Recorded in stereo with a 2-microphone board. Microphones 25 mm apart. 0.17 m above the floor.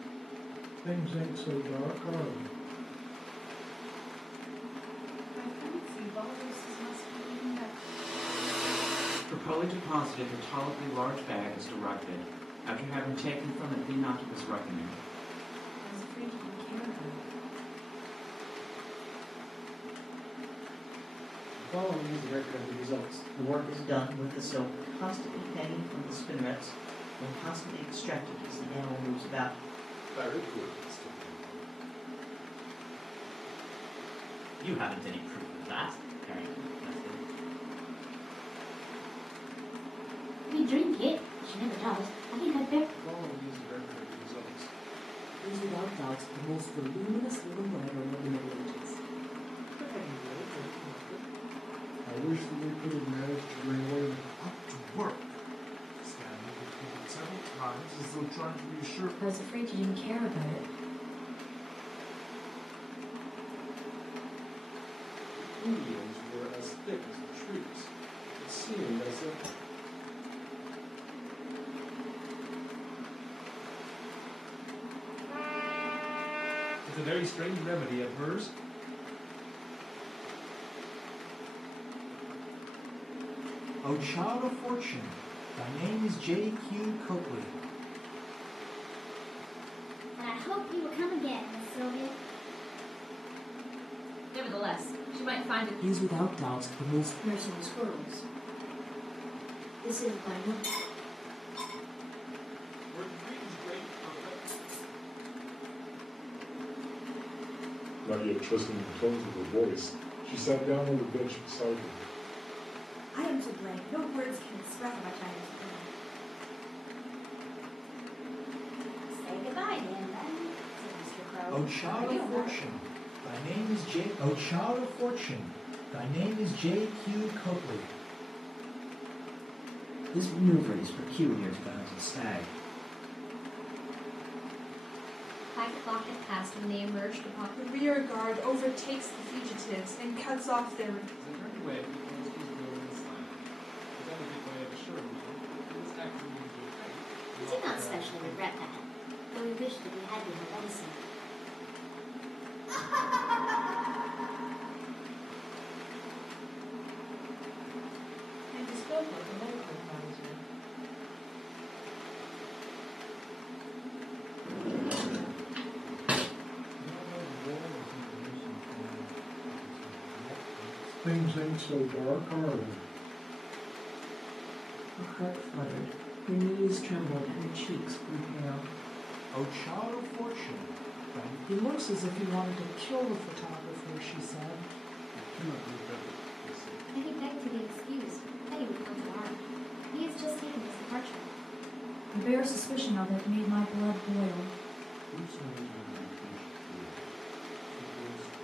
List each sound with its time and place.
0.8 s a man speaking: 30° left (ahead or behind), 2 m
5.4 s a woman speaking: 55° left (ahead or behind), 3 m
7.8 s a hair dryer: 25° right (ahead or behind), 1.7 m
9.3 s a woman speaking: 35° right (ahead or behind), 1.9 m
15.8 s a woman speaking: 20° left (ahead or behind), 2 m
21.6 s a man speaking: 30° left (ahead or behind), 2.5 m
23.4 s a man speaking: 60° left (ahead or behind), 3 m
30.1 s a man speaking: 40° left (ahead or behind), 2.5 m
34.6 s a man speaking: 35° right (ahead or behind), 2 m
40.5 s a woman speaking: 30° right (ahead or behind), 1.6 m
42.9 s a man speaking: 25° left (ahead or behind), 1.6 m
45.4 s a woman speaking: 25° left (ahead or behind), 1.4 m
49.8 s a woman speaking: 25° right (ahead or behind), 2 m
52.0 s a man speaking: 55° left (ahead or behind), 2.5 m
54.4 s a man speaking: 35° left (ahead or behind), 1.3 m
59.2 s a woman speaking: 25° left (ahead or behind), 2 m
65.4 s a man speaking: 55° left (ahead or behind), 3 m
69.4 s tapping: 65° right (ahead or behind), 1.5 m
75.3 s a trumpet: 20° right (ahead or behind), 0.9 m
76.9 s a man speaking: 40° left (ahead or behind), 2.5 m
83.8 s a man speaking: 25° right (ahead or behind), 1.2 m
90.2 s a woman speaking: 50° left (ahead or behind), 3.5 m
94.3 s a woman speaking: 25° right (ahead or behind), 1.7 m
95.8 s a woman speaking: 30° left (ahead or behind), 1.1 m
97.2 s a woman speaking: 50° right (ahead or behind), 2.5 m
100.6 s cutlery clinking: 65° left (ahead or behind), 3 m
102.9 s a man speaking: 15° left (ahead or behind), 1.5 m
104.5 s a dropped coin: 65° left (ahead or behind), 2.5 m
108.0 s a man speaking: 65° left (ahead or behind), 3 m
113.1 s a woman speaking: 60° left (ahead or behind), 1.8 m
119.1 s a woman speaking: 50° right (ahead or behind), 1.9 m
121.5 s a man speaking: 5° right (ahead or behind), 2 m
124.2 s a man speaking: 45° right (ahead or behind), 1.7 m
130.1 s a man speaking: 65° left (ahead or behind), 2.5 m
135.6 s a woman speaking: 15° left (ahead or behind), 1.4 m
137.6 s a woman speaking: 25° left (ahead or behind), 1.2 m
141.2 s a man speaking: 25° right (ahead or behind), 2.0 m
147.4 s a woman speaking: centre (ahead or behind), 1.5 m
152.7 s laughter: 20° right (ahead or behind), 1.5 m
158.5 s a woman speaking: 20° right (ahead or behind), 1.3 m
164.4 s a drawer: 55° right (ahead or behind), 0.8 m
166.8 s a man speaking: 50° left (ahead or behind), 2.5 m
171.0 s a man speaking: 55° right (ahead or behind), 2.5 m
175.0 s a woman speaking: 35° left (ahead or behind), 1.8 m
179.3 s a man speaking: 10° left (ahead or behind), 1.1 m
181.5 s a woman speaking: 20° right (ahead or behind), 1.0 m
185.1 s a man speaking: 45° right (ahead or behind), 2.5 m
186.9 s a woman speaking: 25° right (ahead or behind), 1.3 m
192.1 s a woman speaking: 40° left (ahead or behind), 2.5 m
195.1 s a man speaking: 15° right (ahead or behind), 1.9 m